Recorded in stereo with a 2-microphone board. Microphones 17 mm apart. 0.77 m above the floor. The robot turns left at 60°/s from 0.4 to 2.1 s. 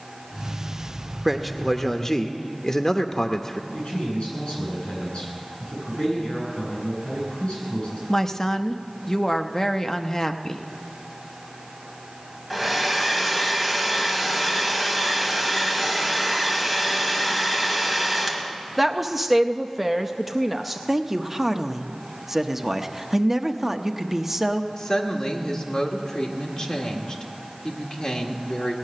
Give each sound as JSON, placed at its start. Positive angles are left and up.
{"t": 1.2, "sound": "a man speaking", "azimuth_deg": -170, "distance_m": 0.6}
{"t": 3.7, "sound": "a man speaking", "side_deg": 65, "distance_m": 7.0}
{"t": 8.1, "sound": "a woman speaking", "side_deg": 25, "distance_m": 0.6}
{"t": 12.5, "sound": "a hair dryer", "side_deg": -5, "distance_m": 1.3}
{"t": 18.8, "sound": "a woman speaking", "side_deg": -10, "distance_m": 0.5}
{"t": 20.9, "sound": "a man speaking", "side_deg": -20, "distance_m": 0.7}
{"t": 24.7, "sound": "a woman speaking", "side_deg": 35, "distance_m": 1.7}